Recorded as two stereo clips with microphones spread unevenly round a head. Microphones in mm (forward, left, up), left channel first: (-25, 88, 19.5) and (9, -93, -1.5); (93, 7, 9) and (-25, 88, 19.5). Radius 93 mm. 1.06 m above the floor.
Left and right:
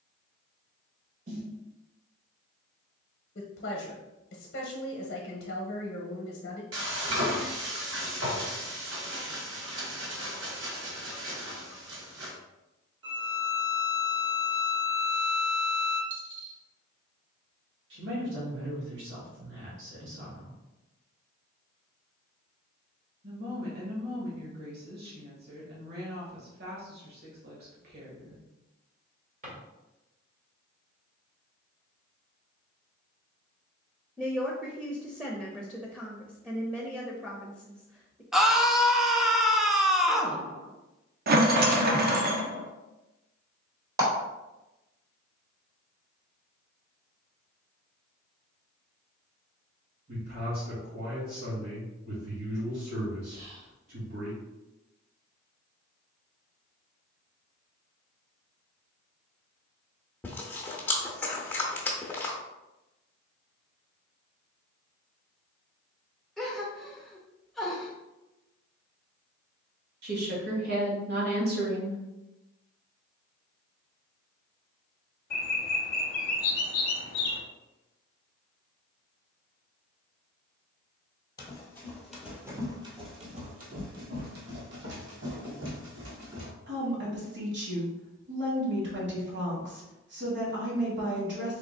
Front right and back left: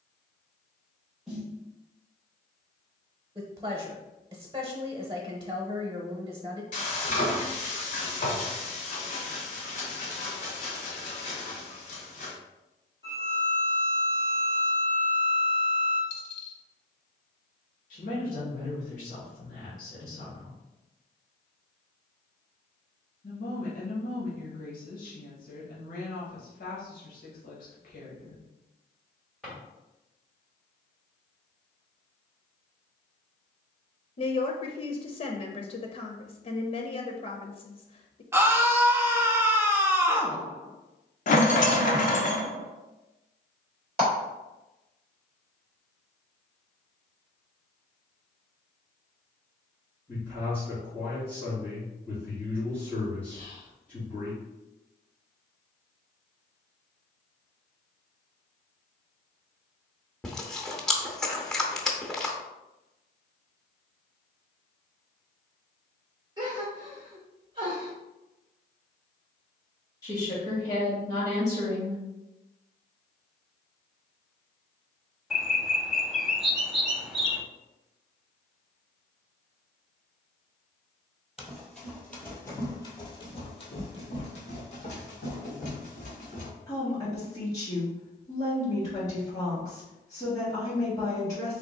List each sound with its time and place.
1.3 s a snare drum: 125° right, 1.4 m
3.4 s a woman speaking: 90° left, 0.9 m
6.7 s frying: 70° right, 1.4 m
13.0 s a violin: 145° right, 1.6 m
16.1 s a dropped coin: 15° right, 0.8 m
17.9 s a man speaking: 70° right, 1.4 m
23.2 s a woman speaking: 50° right, 1.4 m
29.4 s a drawer: 125° right, 2.0 m
34.2 s a woman speaking: straight ahead, 0.6 m
38.3 s a scream: 155° right, 0.6 m
41.3 s a rattle: 55° right, 0.6 m
44.0 s a clap: 155° right, 1.8 m
50.1 s a man speaking: 115° right, 1.9 m
53.3 s whispering: 50° right, 1.9 m
60.2 s chewing: 55° left, 0.7 m
66.4 s a gasp: straight behind, 0.8 m
70.0 s a woman speaking: 105° right, 1.6 m
75.3 s a bird: 60° left, 0.7 m
81.4 s running footsteps: 70° left, 1.2 m; by 86.5 s 85° right, 2.5 m
86.7 s a woman speaking: 105° right, 1.6 m